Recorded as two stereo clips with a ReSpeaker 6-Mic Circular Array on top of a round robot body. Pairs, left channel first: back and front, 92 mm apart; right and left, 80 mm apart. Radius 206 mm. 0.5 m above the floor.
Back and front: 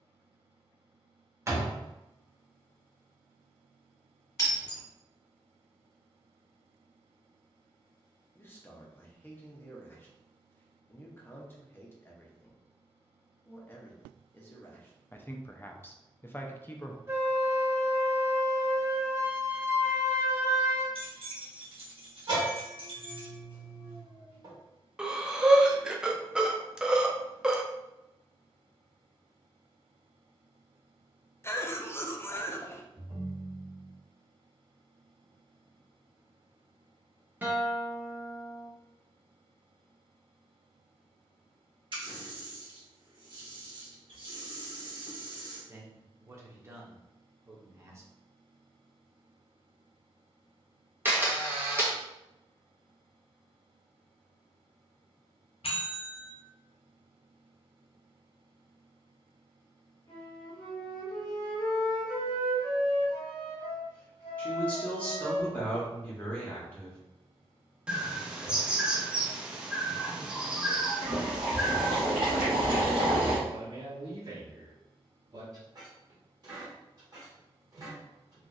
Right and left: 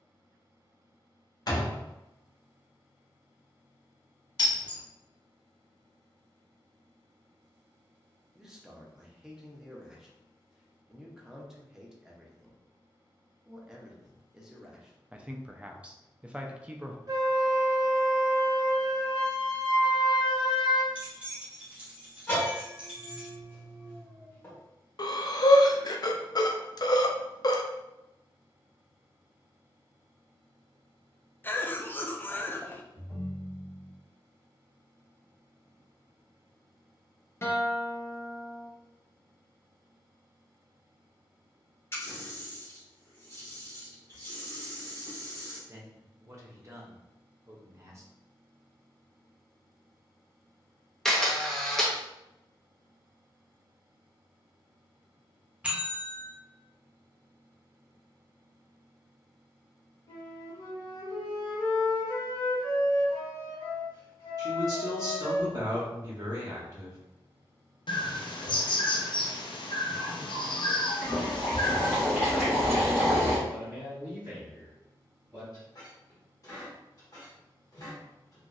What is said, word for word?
You start by hating the irrational, and you come to hate everything. Or everything is irrational. I think perhaps if I could keep her. Then what have you done? Odin asked. She would still stump about and be very active. Let a man leave anchor, but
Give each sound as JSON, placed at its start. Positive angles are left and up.
{"t": 1.5, "sound": "a door slam", "azimuth_deg": -60, "distance_m": 0.8}
{"t": 4.4, "sound": "breaking glass", "azimuth_deg": -125, "distance_m": 1.2}
{"t": 8.3, "sound": "a man speaking", "azimuth_deg": 165, "distance_m": 1.0}
{"t": 15.1, "sound": "a man speaking", "azimuth_deg": 150, "distance_m": 0.7}
{"t": 17.1, "sound": "a flute", "azimuth_deg": 55, "distance_m": 1.1}
{"t": 20.9, "sound": "keys jangling", "azimuth_deg": 15, "distance_m": 1.2}
{"t": 22.3, "sound": "a bell", "azimuth_deg": -30, "distance_m": 1.6}
{"t": 25.0, "sound": "breathing", "azimuth_deg": -80, "distance_m": 0.6}
{"t": 31.4, "sound": "a cough", "azimuth_deg": -140, "distance_m": 0.7}
{"t": 32.9, "sound": "a ringtone", "azimuth_deg": -25, "distance_m": 1.4}
{"t": 37.4, "sound": "a guitar", "azimuth_deg": -60, "distance_m": 1.0}
{"t": 41.9, "sound": "a running tap", "azimuth_deg": -30, "distance_m": 1.4}
{"t": 45.7, "sound": "a man speaking", "azimuth_deg": 50, "distance_m": 1.1}
{"t": 51.0, "sound": "a camera shutter", "azimuth_deg": -15, "distance_m": 1.3}
{"t": 55.6, "sound": "a bell", "azimuth_deg": 165, "distance_m": 0.6}
{"t": 60.1, "sound": "a flute", "azimuth_deg": -130, "distance_m": 0.9}
{"t": 64.4, "sound": "a man speaking", "azimuth_deg": 115, "distance_m": 1.0}
{"t": 67.9, "sound": "a bird", "azimuth_deg": -80, "distance_m": 0.6}
{"t": 71.0, "sound": "boiling", "azimuth_deg": -5, "distance_m": 0.7}
{"t": 73.5, "sound": "a man speaking", "azimuth_deg": 20, "distance_m": 2.0}
{"t": 75.5, "sound": "a squeak", "azimuth_deg": -45, "distance_m": 1.2}